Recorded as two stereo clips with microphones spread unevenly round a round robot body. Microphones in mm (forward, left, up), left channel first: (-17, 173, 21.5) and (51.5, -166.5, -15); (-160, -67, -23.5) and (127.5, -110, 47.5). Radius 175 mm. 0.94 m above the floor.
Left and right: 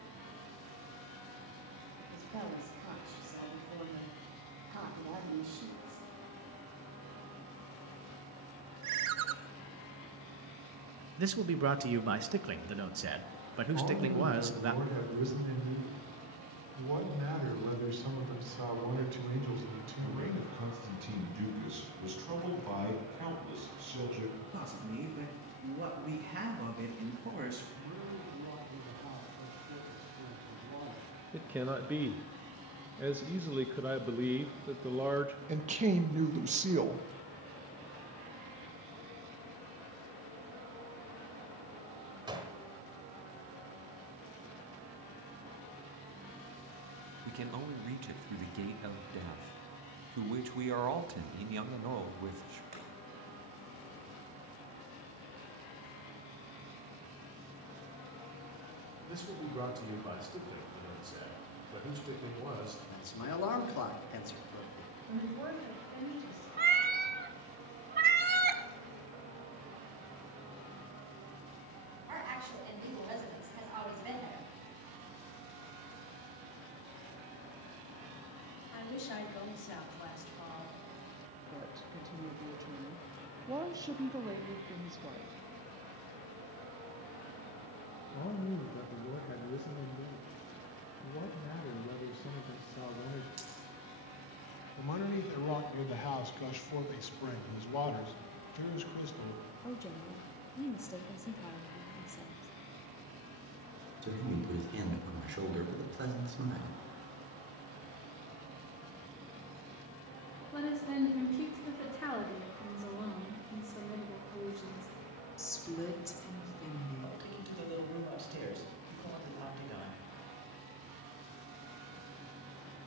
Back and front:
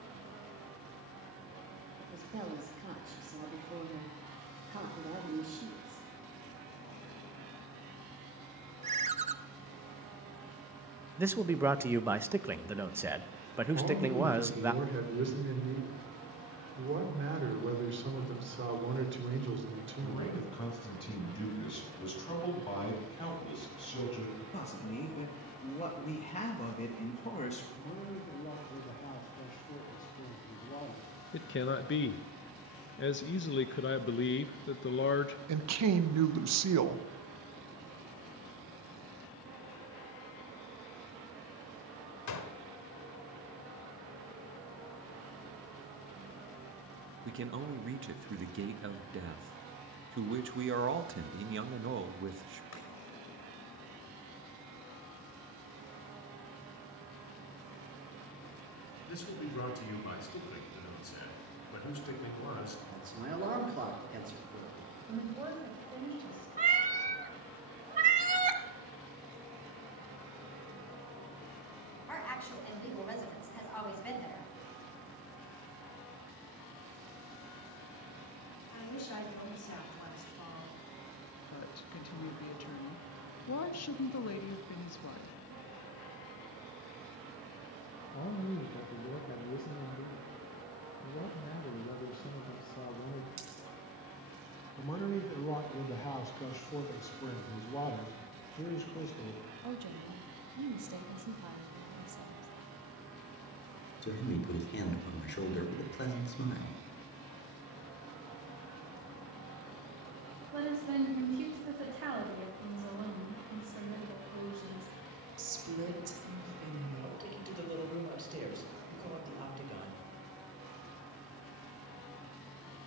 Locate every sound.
2.0 s a woman speaking: 75° right, 1.6 m
8.8 s a ringtone: 75° right, 0.7 m
11.2 s a man speaking: 100° right, 0.8 m
13.7 s a man speaking: 60° right, 3 m
20.0 s a man speaking: 115° right, 6.5 m
24.5 s a man speaking: 135° right, 1.7 m
27.7 s a man speaking: 125° right, 1.6 m
31.3 s a man speaking: 160° right, 0.6 m
35.5 s a woman speaking: 25° right, 0.9 m
42.3 s a gunshot: 160° right, 1.1 m
47.2 s a man speaking: 65° right, 0.9 m
52.7 s chopping: 145° right, 5.5 m
59.1 s a man speaking: 155° right, 3 m
62.9 s a man speaking: 60° left, 2 m
65.1 s a woman speaking: 85° right, 4.5 m
66.6 s a cat meowing: 25° right, 1.0 m
72.1 s a woman speaking: 105° right, 6 m
78.7 s a woman speaking: 130° left, 2.5 m
81.5 s a woman speaking: 160° right, 1.1 m
88.1 s a man speaking: 155° left, 1.1 m
93.4 s a dropped coin: 25° right, 4 m
94.8 s a man speaking: 100° left, 1.4 m
99.6 s a woman speaking: 20° left, 1.4 m
104.0 s a man speaking: 135° right, 2.5 m
110.5 s a woman speaking: 15° left, 2 m
115.4 s a woman speaking: 20° left, 2.5 m
117.0 s a man speaking: 75° right, 4 m